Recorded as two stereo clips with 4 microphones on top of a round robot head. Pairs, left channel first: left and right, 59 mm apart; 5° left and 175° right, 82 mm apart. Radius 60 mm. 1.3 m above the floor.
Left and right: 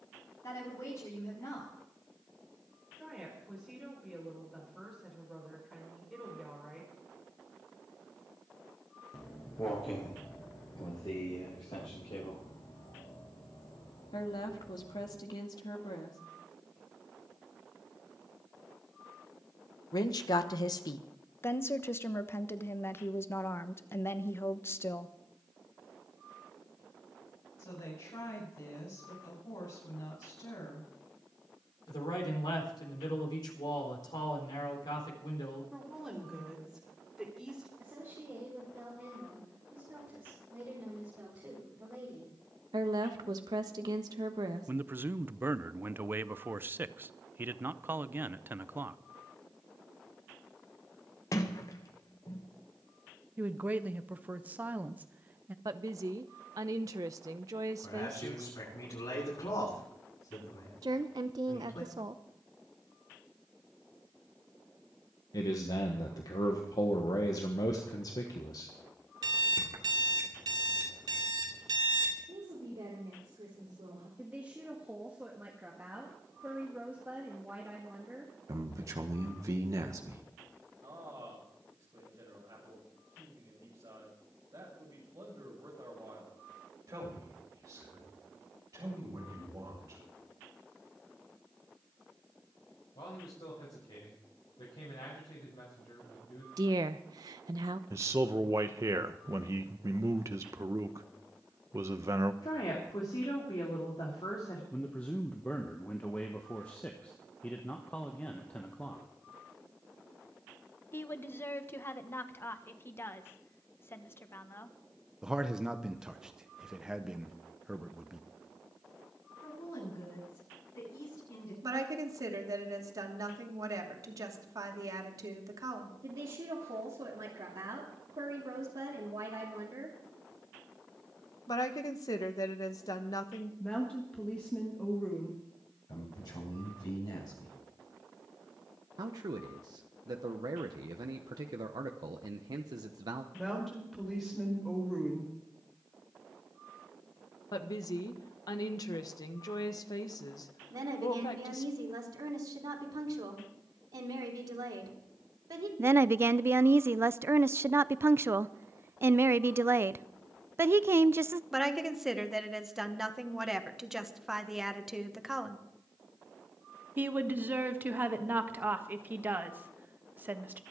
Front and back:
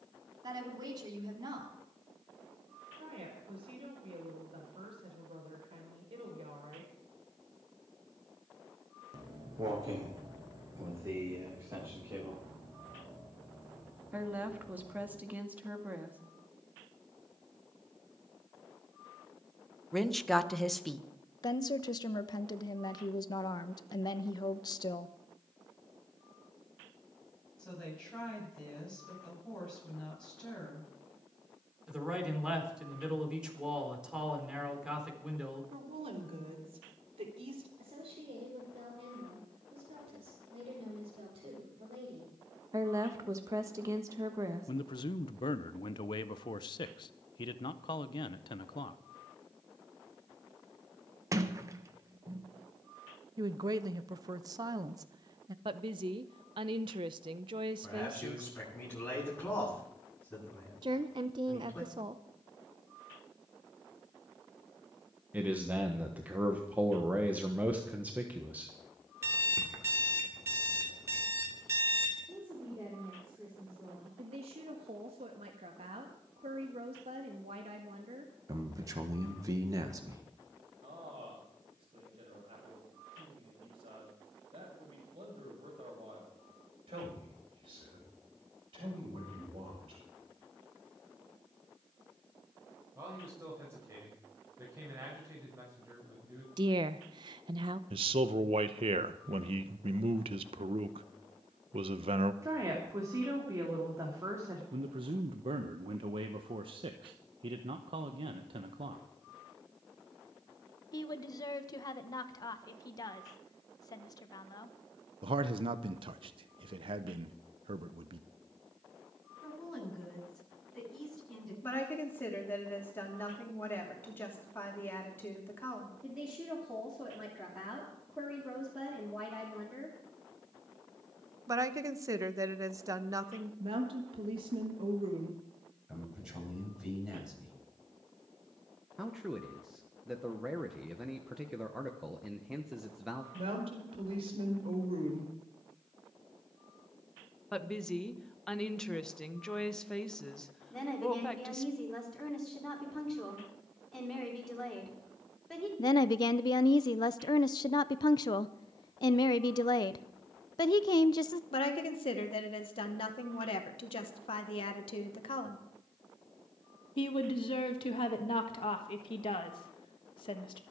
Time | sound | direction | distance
0.4 | a woman speaking | 145° left | 3.5 m
3.0 | a woman speaking | straight behind | 5 m
9.1 | footsteps | 150° left | 4.5 m
14.1 | a woman speaking | 115° left | 1.9 m
19.9 | a woman speaking | 90° left | 1.1 m
21.4 | a woman speaking | 40° left | 1.0 m
27.6 | a woman speaking | 80° left | 9 m
31.9 | a man speaking | 105° left | 4 m
35.7 | a woman speaking | 175° right | 3 m
37.8 | a woman speaking | 150° right | 5.5 m
42.7 | a woman speaking | 120° right | 1.3 m
44.7 | a man speaking | 35° right | 0.7 m
51.3 | a sliding door | 135° left | 1.2 m
53.4 | a woman speaking | 150° right | 0.8 m
55.6 | a woman speaking | 140° right | 0.6 m
57.8 | a man speaking | 75° left | 9.5 m
60.8 | a woman speaking | 130° right | 0.6 m
65.3 | a man speaking | 110° left | 1.4 m
69.2 | an alarm clock | 110° right | 2.5 m
72.3 | a woman speaking | 105° right | 4 m
74.2 | a woman speaking | 165° right | 1.4 m
78.5 | a man speaking | 125° right | 1.6 m
80.8 | a man speaking | 140° right | 7.5 m
86.9 | a man speaking | 140° right | 8 m
93.0 | a man speaking | 120° left | 6 m
96.6 | a woman speaking | 130° right | 0.7 m
97.9 | a man speaking | 145° right | 0.8 m
102.4 | a woman speaking | 130° left | 2.5 m
104.7 | a man speaking | 165° left | 0.9 m
110.9 | a woman speaking | 40° left | 1.6 m
115.2 | a man speaking | 170° right | 0.7 m
119.4 | a woman speaking | 90° left | 9 m
121.6 | a woman speaking | 70° right | 2.5 m
126.0 | a woman speaking | 95° right | 2.5 m
131.5 | a woman speaking | 135° left | 1.0 m
133.6 | a woman speaking | 170° left | 1.7 m
135.9 | a man speaking | 100° left | 8 m
139.0 | a man speaking | 90° right | 0.8 m
143.3 | a woman speaking | straight behind | 4.5 m
147.5 | a woman speaking | 85° left | 1.3 m
150.7 | a woman speaking | 85° right | 3.5 m
155.8 | a woman speaking | 40° right | 0.5 m
161.5 | a woman speaking | 5° right | 1.3 m
167.0 | a woman speaking | 30° right | 1.4 m